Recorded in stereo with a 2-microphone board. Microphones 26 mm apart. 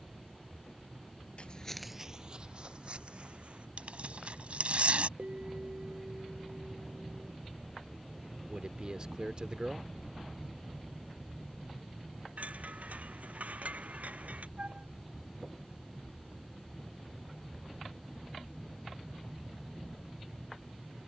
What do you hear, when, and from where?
1.4 s footsteps: 50° left (ahead or behind); by 3.7 s 50° right (ahead or behind)
3.8 s tearing paper: 55° right (ahead or behind)
5.2 s a bell: 65° right (ahead or behind)
8.5 s a man speaking: 35° right (ahead or behind)
12.4 s a chime: 75° right (ahead or behind)
14.6 s a flute: 65° right (ahead or behind)